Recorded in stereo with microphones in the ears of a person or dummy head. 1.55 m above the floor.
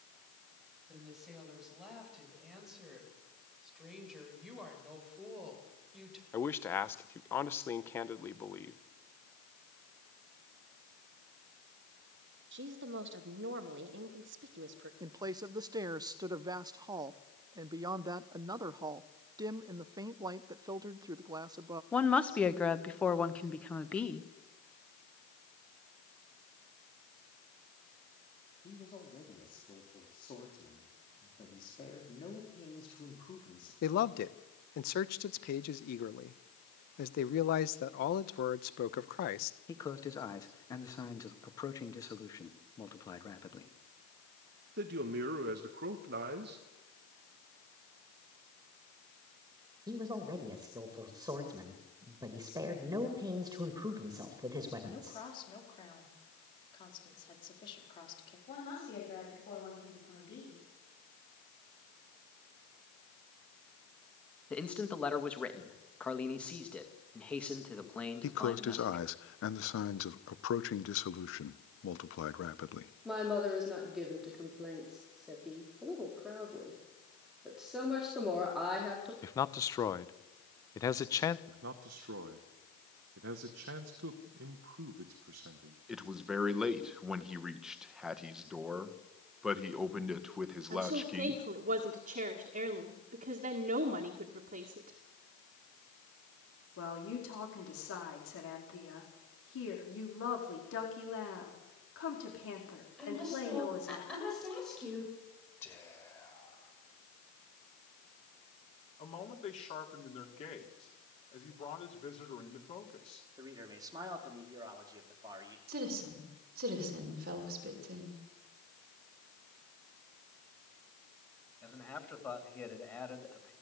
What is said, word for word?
And the sailors laughed and answered, "Stranger, you are no fool. You t- I wish to ask if you honestly and candidly believe." She's the most abnormally inconspicuous person. In place of the stairs stood a vast hall, and beyond that another hall, dim in the faint light that filtered through the glass above. One must be a grub before one can become a bee. He was already a skillful swordsman, but he spared no pains to improve himself. They loved it, and searched its pages eagerly, as they realized that all its words spoke of Christ. He closed his eyes, and the signs of approaching dissolution multiplied rapidly. That you'll mirror as the crow flies. He was already a skillful swordsman, but he spared no pains to improve himself with his weapons. No cross, no crown. Constance had sufficient cross to carry. One must be a grub before one can become a bee. The instant the letter was written, Carlini seized it and hastened to the plane. He closed his eyes, and the signs of approaching dissolution multiplied rapidly. My mother is not given to complaints, said he, a little proudly. But so much the more I have to... If not destroyed, it has a chance... If not destroyed, it has a chance to improve its percentage. It was very late when he reached Hattie's door, but he opened it with his latchkey. I'm so thankful it wasn't a cherished heirloom, because then no money could replace it. While you talk and decide, said Anthea, here, you lovely ducky lamb, come to Panther and play Noah's Ark. I must ask you... A moment they sharpened in their gaze as he brought his visitor into focus. The reader may smile at the meteorology of the Far East. Citizen, citizen, fellow Spitzin. As an afterthought, he had added a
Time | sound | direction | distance
0.9 | a woman speaking | 5° right (ahead or behind) | 9 m
6.3 | a man speaking | 15° left (ahead or behind) | 0.6 m
12.5 | a woman speaking | 75° right (ahead or behind) | 2.5 m
15.0 | a woman speaking | 20° right (ahead or behind) | 0.6 m
21.9 | a woman speaking | 10° left (ahead or behind) | 1.3 m
28.6 | a man speaking | 30° left (ahead or behind) | 3.5 m
33.8 | a man speaking | 60° left (ahead or behind) | 1.0 m
39.7 | a man speaking | 20° left (ahead or behind) | 1.8 m
44.8 | a man speaking | 65° right (ahead or behind) | 1.5 m
49.9 | a man speaking | 15° right (ahead or behind) | 2 m
54.9 | a woman speaking | 30° left (ahead or behind) | 4 m
58.5 | a woman speaking | 60° left (ahead or behind) | 9.5 m
64.5 | a man speaking | 10° left (ahead or behind) | 2.0 m
68.2 | a man speaking | 85° left | 1.1 m
73.0 | a woman speaking | 5° right (ahead or behind) | 4 m
79.2 | a man speaking | 25° left (ahead or behind) | 0.9 m
81.5 | a man speaking | 75° right (ahead or behind) | 1.7 m
85.9 | a man speaking | centre (ahead or behind) | 1.6 m
90.7 | a woman speaking | 45° right (ahead or behind) | 1.9 m
96.8 | a woman speaking | 85° left | 4.5 m
103.0 | a woman speaking | centre (ahead or behind) | 7 m
105.6 | whispering | 10° left (ahead or behind) | 6 m
109.0 | a man speaking | 40° left (ahead or behind) | 3.5 m
113.4 | a man speaking | 25° right (ahead or behind) | 3.5 m
115.7 | a woman speaking | 60° right (ahead or behind) | 6 m
121.6 | a man speaking | 15° left (ahead or behind) | 3 m